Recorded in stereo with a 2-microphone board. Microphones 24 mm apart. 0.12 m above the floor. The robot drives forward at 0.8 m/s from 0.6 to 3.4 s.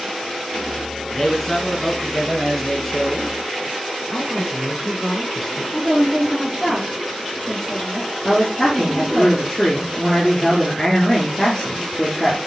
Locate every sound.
1.1 s a man speaking: 10° left (ahead or behind), 1.4 m; by 3.4 s 5° left (ahead or behind), 2.5 m
4.1 s a woman speaking: centre (ahead or behind), 1.7 m
5.7 s a woman speaking: 10° left (ahead or behind), 2.5 m
8.2 s a man speaking: 15° left (ahead or behind), 1.7 m